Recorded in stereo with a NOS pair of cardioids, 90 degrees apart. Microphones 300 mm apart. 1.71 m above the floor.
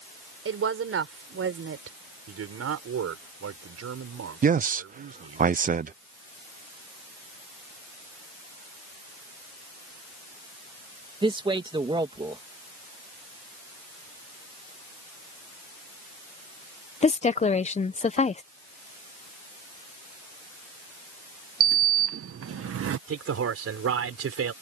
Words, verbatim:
It was enough, wasn't it? He did not work like the German monk. Yes, I said. This way to the whirlpool. This declaration sufficed. Take the horse and ride to fail.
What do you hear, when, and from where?
0.5 s a woman speaking: 45° right
2.3 s a man speaking: 55° right
4.4 s a man speaking: 30° right
11.2 s a man speaking: 15° right
17.0 s a woman speaking: 25° left
21.6 s a sliding door: 50° right
23.1 s a man speaking: 50° right